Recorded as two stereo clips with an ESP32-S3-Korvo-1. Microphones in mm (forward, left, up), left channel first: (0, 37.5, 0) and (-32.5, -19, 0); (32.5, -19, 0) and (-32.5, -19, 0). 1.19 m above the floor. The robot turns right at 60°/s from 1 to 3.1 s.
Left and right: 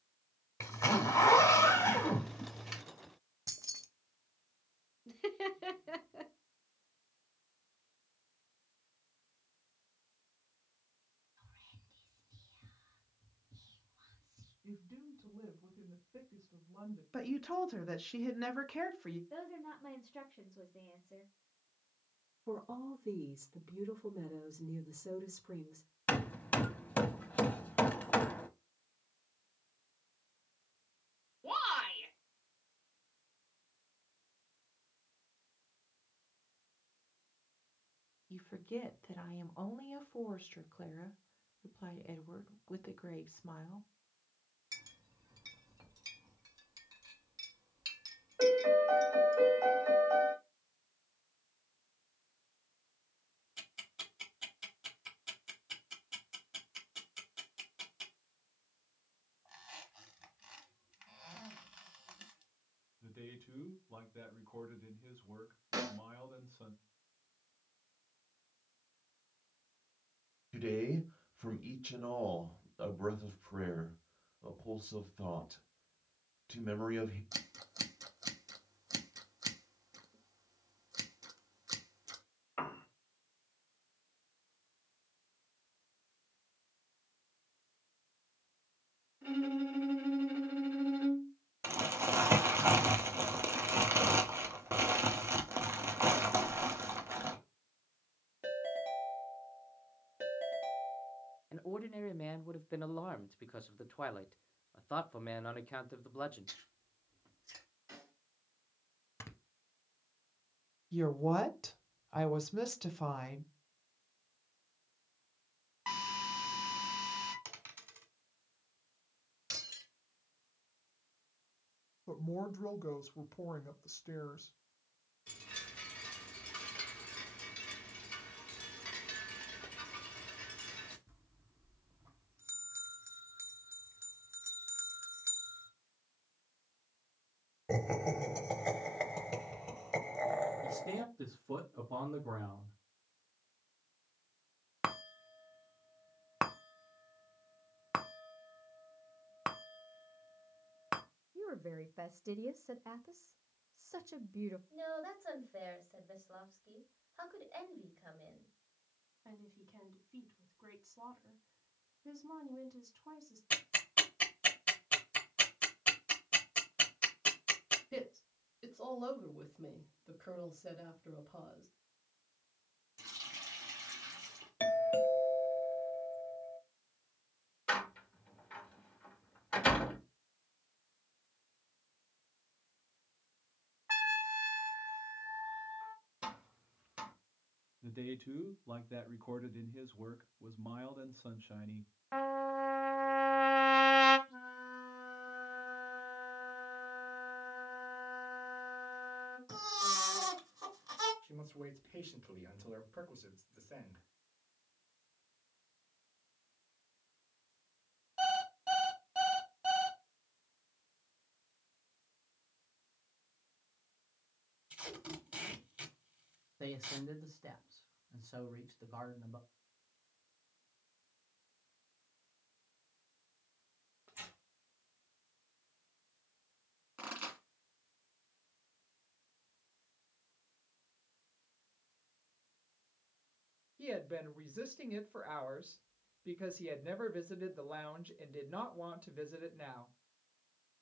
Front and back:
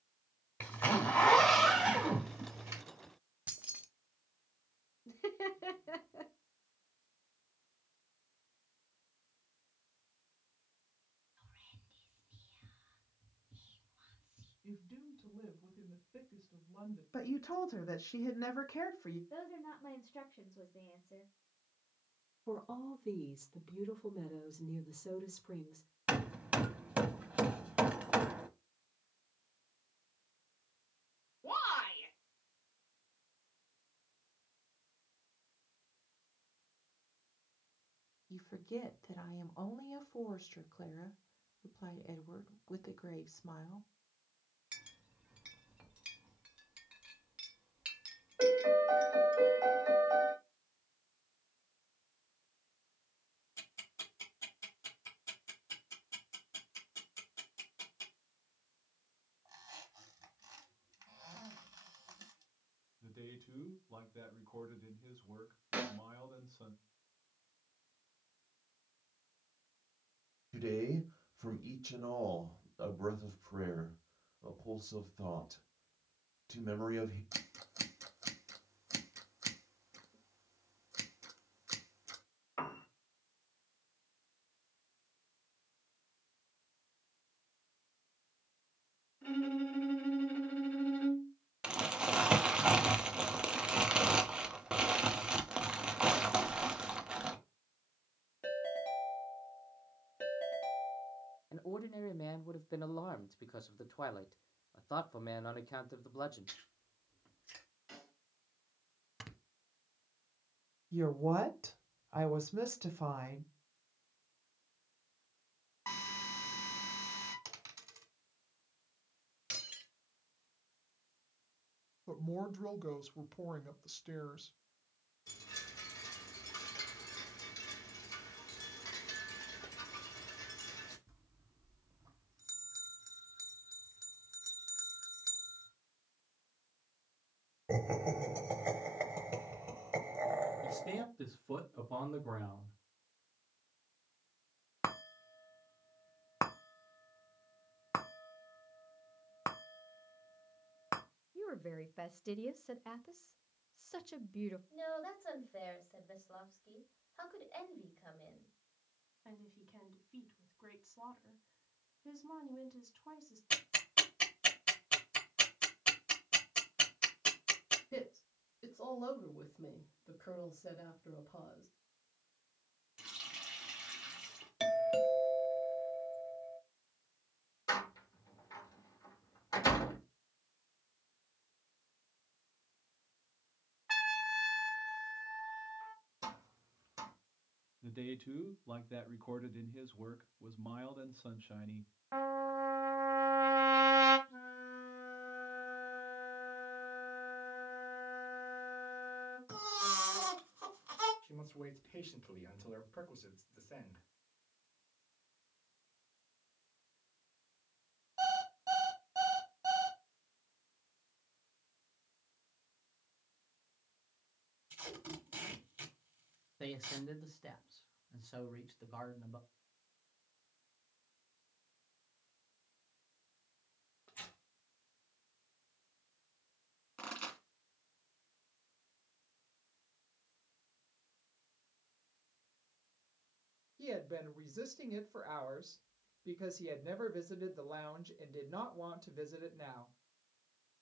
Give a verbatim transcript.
is doomed to live within the thickest of London. But you told her that she had never cared for you. For all these, the beautiful meadows near the Soda Springs Why? You forget that I am only a forester, Clara, replied Edward with a grave smile. The day, too, like that recorded in his work, was mild and sunny. Today, from each and all, a breath of prayer, a pulse of thought, to memory of him. An ordinary man would have been alarmed because of the twilight, a thoughtful man on account of the bludgeon. Your what? I was mystified. But more Drilgos were pouring up the stairs. He stamped his foot upon the ground. You are very fastidious, said Athos. Such a beautiful... No, that's unfair, said Veslovsky. How could envy come in? And if he can defeat with great slaughter, his monument is twice as... It, it's all over with me, the colonel said after a pause. The day, too, like that recorded in his work, was mild and sunshiny. She must wait patiently until her perquisites descend. They ascended the steps, and so reached the garden above. He had been resisting it for hours, because he had never visited the lounge and did not want to visit it now.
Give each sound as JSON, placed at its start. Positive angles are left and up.
{"t": 0.6, "sound": "a zipper", "azimuth_deg": 50, "distance_m": 1.4}
{"t": 3.5, "sound": "keys jangling", "azimuth_deg": -115, "distance_m": 0.5}
{"t": 5.1, "sound": "laughter", "azimuth_deg": -25, "distance_m": 0.8}
{"t": 11.4, "sound": "whispering", "azimuth_deg": -110, "distance_m": 1.6}
{"t": 14.6, "sound": "a woman speaking", "azimuth_deg": -90, "distance_m": 2.0}
{"t": 17.1, "sound": "a woman speaking", "azimuth_deg": -35, "distance_m": 0.9}
{"t": 19.3, "sound": "a woman speaking", "azimuth_deg": -35, "distance_m": 1.1}
{"t": 22.5, "sound": "a woman speaking", "azimuth_deg": -85, "distance_m": 1.9}
{"t": 26.1, "sound": "hammering", "azimuth_deg": 120, "distance_m": 0.7}
{"t": 31.4, "sound": "a shout", "azimuth_deg": -40, "distance_m": 1.5}
{"t": 38.3, "sound": "a woman speaking", "azimuth_deg": 0, "distance_m": 0.8}
{"t": 44.7, "sound": "a clink", "azimuth_deg": -110, "distance_m": 1.3}
{"t": 48.4, "sound": "a piano", "azimuth_deg": -155, "distance_m": 1.8}
{"t": 53.6, "sound": "ticking", "azimuth_deg": -40, "distance_m": 1.7}
{"t": 59.5, "sound": "a squeak", "azimuth_deg": 165, "distance_m": 1.3}
{"t": 63.0, "sound": "a man speaking", "azimuth_deg": -170, "distance_m": 1.5}
{"t": 65.7, "sound": "a snare drum", "azimuth_deg": -120, "distance_m": 0.7}
{"t": 70.5, "sound": "a man speaking", "azimuth_deg": 170, "distance_m": 1.5}
{"t": 77.3, "sound": "scissors", "azimuth_deg": -140, "distance_m": 0.6}
{"t": 82.6, "sound": "a piano", "azimuth_deg": 15, "distance_m": 1.0}
{"t": 89.2, "sound": "a violin", "azimuth_deg": -65, "distance_m": 3.0}
{"t": 91.6, "sound": "crumpling", "azimuth_deg": -110, "distance_m": 0.7}
{"t": 98.4, "sound": "a ringtone", "azimuth_deg": -65, "distance_m": 2.0}
{"t": 101.5, "sound": "a man speaking", "azimuth_deg": -10, "distance_m": 0.5}
{"t": 106.5, "sound": "chewing", "azimuth_deg": -115, "distance_m": 2.0}
{"t": 107.9, "sound": "a snare drum", "azimuth_deg": -90, "distance_m": 3.0}
{"t": 109.2, "sound": "snoring", "azimuth_deg": 90, "distance_m": 0.6}
{"t": 110.9, "sound": "a woman speaking", "azimuth_deg": 145, "distance_m": 0.8}
{"t": 115.9, "sound": "a drill", "azimuth_deg": -50, "distance_m": 1.9}
{"t": 117.5, "sound": "a dropped coin", "azimuth_deg": -170, "distance_m": 1.6}
{"t": 119.5, "sound": "breaking glass", "azimuth_deg": -110, "distance_m": 3.0}
{"t": 122.1, "sound": "a woman speaking", "azimuth_deg": 90, "distance_m": 0.5}
{"t": 125.3, "sound": "a chime", "azimuth_deg": -10, "distance_m": 1.2}
{"t": 131.1, "sound": "a bell", "azimuth_deg": -160, "distance_m": 0.6}
{"t": 137.7, "sound": "laughter", "azimuth_deg": 150, "distance_m": 0.9}
{"t": 140.6, "sound": "a man speaking", "azimuth_deg": -105, "distance_m": 1.9}
{"t": 144.8, "sound": "a chime", "azimuth_deg": -40, "distance_m": 0.6}
{"t": 151.3, "sound": "a woman speaking", "azimuth_deg": -85, "distance_m": 0.5}
{"t": 154.7, "sound": "a woman speaking", "azimuth_deg": -70, "distance_m": 3.0}
{"t": 159.2, "sound": "a woman speaking", "azimuth_deg": -100, "distance_m": 2.5}
{"t": 163.5, "sound": "ticking", "azimuth_deg": 30, "distance_m": 1.0}
{"t": 167.9, "sound": "a woman speaking", "azimuth_deg": -45, "distance_m": 1.8}
{"t": 173.0, "sound": "a running tap", "azimuth_deg": -105, "distance_m": 1.6}
{"t": 174.6, "sound": "a doorbell", "azimuth_deg": 95, "distance_m": 0.5}
{"t": 177.7, "sound": "a door slam", "azimuth_deg": -10, "distance_m": 1.3}
{"t": 183.9, "sound": "a trumpet", "azimuth_deg": -90, "distance_m": 1.4}
{"t": 186.2, "sound": "tapping", "azimuth_deg": 170, "distance_m": 1.0}
{"t": 187.8, "sound": "a man speaking", "azimuth_deg": -135, "distance_m": 0.7}
{"t": 192.1, "sound": "a trumpet", "azimuth_deg": 145, "distance_m": 0.8}
{"t": 194.3, "sound": "a flute", "azimuth_deg": -50, "distance_m": 1.8}
{"t": 199.5, "sound": "a baby crying", "azimuth_deg": -120, "distance_m": 3.0}
{"t": 201.2, "sound": "a man speaking", "azimuth_deg": -70, "distance_m": 2.5}
{"t": 208.2, "sound": "an alarm clock", "azimuth_deg": 170, "distance_m": 1.6}
{"t": 214.7, "sound": "tape being pulled", "azimuth_deg": -175, "distance_m": 1.1}
{"t": 216.6, "sound": "a man speaking", "azimuth_deg": -90, "distance_m": 1.1}
{"t": 224.1, "sound": "tearing paper", "azimuth_deg": -65, "distance_m": 1.1}
{"t": 227.0, "sound": "a pop", "azimuth_deg": -70, "distance_m": 1.7}
{"t": 233.8, "sound": "a woman speaking", "azimuth_deg": 170, "distance_m": 1.0}